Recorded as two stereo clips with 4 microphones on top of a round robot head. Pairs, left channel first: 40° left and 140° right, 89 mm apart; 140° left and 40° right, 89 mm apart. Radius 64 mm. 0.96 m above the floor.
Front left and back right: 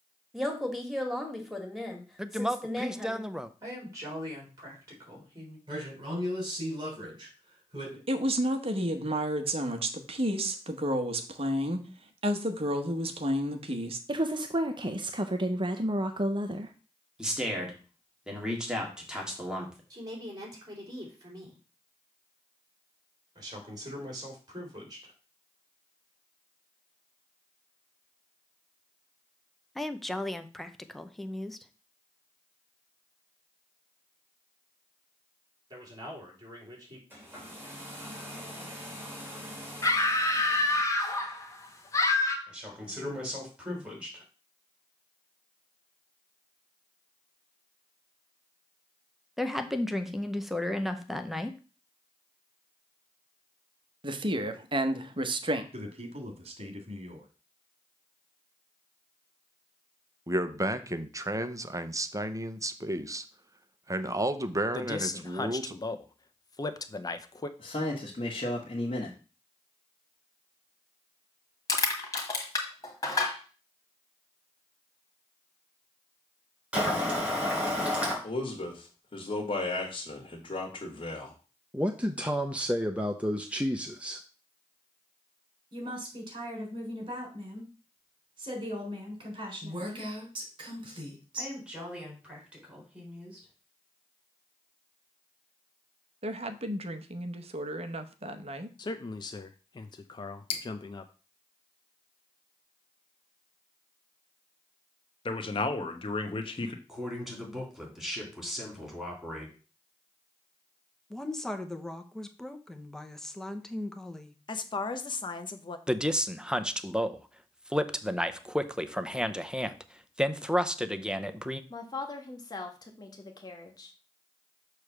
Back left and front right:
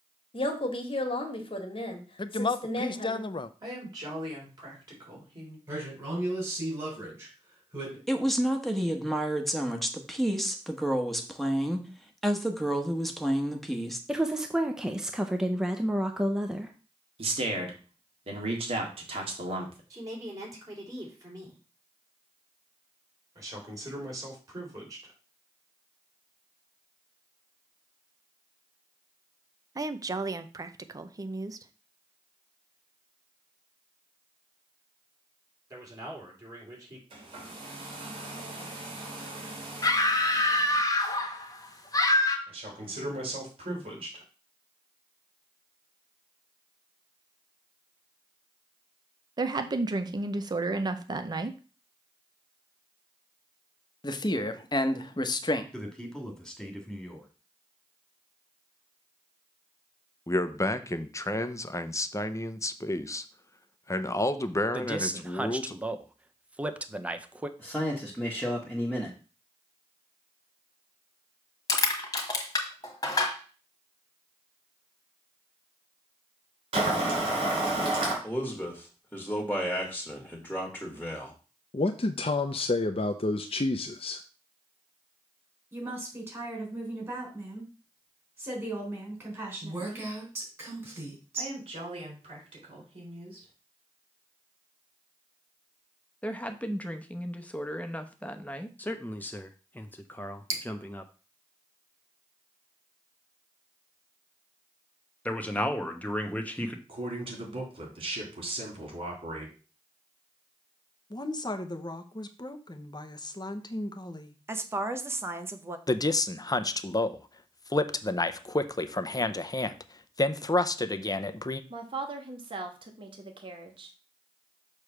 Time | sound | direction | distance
0.3 | a woman speaking | 130° left | 1.8 m
2.2 | a man speaking | 135° left | 0.6 m
3.6 | a woman speaking | 85° right | 4 m
5.7 | a man speaking | 100° right | 4.5 m
8.1 | a woman speaking | 130° right | 1.1 m
14.1 | a woman speaking | 120° right | 0.7 m
17.2 | a man speaking | 60° right | 1.8 m
19.9 | a woman speaking | 90° right | 3 m
23.4 | a man speaking | 95° right | 3 m
29.8 | a woman speaking | 50° right | 0.6 m
35.7 | a man speaking | 95° right | 3.5 m
37.1 | a hair dryer | 75° right | 2.5 m
39.8 | a scream | 95° left | 1.6 m
42.5 | a man speaking | 65° right | 3.5 m
49.4 | a woman speaking | 55° right | 0.7 m
54.0 | a man speaking | 175° right | 0.8 m
55.7 | a man speaking | 130° right | 1.7 m
60.3 | a man speaking | 175° right | 0.7 m
64.7 | a man speaking | 30° left | 0.8 m
67.6 | a man speaking | 60° left | 1.6 m
71.7 | crushing | 95° left | 1.3 m
76.7 | boiling | 65° right | 4 m
78.2 | a man speaking | 65° left | 1.7 m
81.7 | a man speaking | 140° left | 0.6 m
85.7 | a woman speaking | 105° right | 4 m
89.6 | a woman speaking | 105° right | 3.5 m
91.4 | a woman speaking | 65° right | 3.5 m
96.2 | a woman speaking | 140° right | 0.8 m
98.8 | a man speaking | 75° left | 0.5 m
100.5 | dripping | 20° left | 1.1 m
105.2 | a man speaking | 70° left | 1.0 m
106.9 | a man speaking | 55° right | 3 m
111.1 | a woman speaking | 120° left | 0.9 m
114.5 | a woman speaking | 20° left | 0.9 m
115.9 | a man speaking | 140° left | 0.6 m
121.7 | a woman speaking | 10° right | 1.4 m